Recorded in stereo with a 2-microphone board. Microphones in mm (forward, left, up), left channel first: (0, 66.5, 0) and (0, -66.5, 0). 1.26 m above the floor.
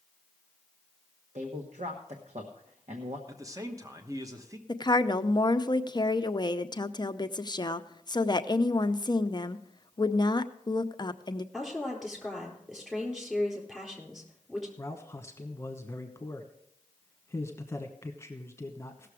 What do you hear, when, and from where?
1.4 s a man speaking: 60° right (ahead or behind), 1.3 m
3.3 s a man speaking: 25° right (ahead or behind), 1.1 m
4.7 s a woman speaking: 30° left (ahead or behind), 0.6 m
11.5 s a woman speaking: 5° right (ahead or behind), 4 m
14.8 s a man speaking: 20° left (ahead or behind), 1.2 m